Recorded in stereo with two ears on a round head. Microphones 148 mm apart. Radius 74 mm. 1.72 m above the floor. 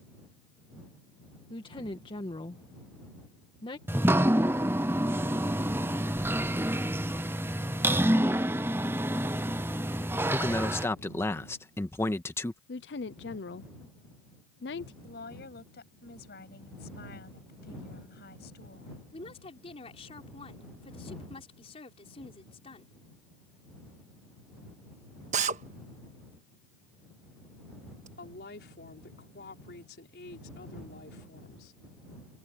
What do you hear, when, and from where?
1.5 s a woman speaking: 30° left (ahead or behind)
3.9 s dripping: 15° right (ahead or behind)
10.3 s a man speaking: 15° left (ahead or behind)
12.7 s a woman speaking: 75° left (ahead or behind)
15.0 s a woman speaking: 65° left (ahead or behind)
19.1 s a woman speaking: 35° left (ahead or behind)
25.3 s a drill: 45° right (ahead or behind)
28.2 s a woman speaking: 65° left (ahead or behind)